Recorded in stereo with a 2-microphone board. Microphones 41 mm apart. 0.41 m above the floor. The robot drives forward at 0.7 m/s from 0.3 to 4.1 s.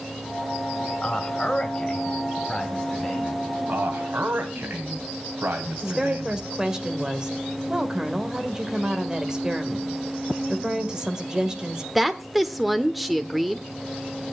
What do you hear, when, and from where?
1.0 s a man speaking: 25° left (ahead or behind), 2 m; by 3.4 s 15° left (ahead or behind), 3.5 m
3.7 s a man speaking: 60° right (ahead or behind), 2.5 m; by 6.5 s 65° right (ahead or behind), 2.5 m
5.8 s a woman speaking: 20° right (ahead or behind), 1.9 m
11.9 s a woman speaking: 5° right (ahead or behind), 0.8 m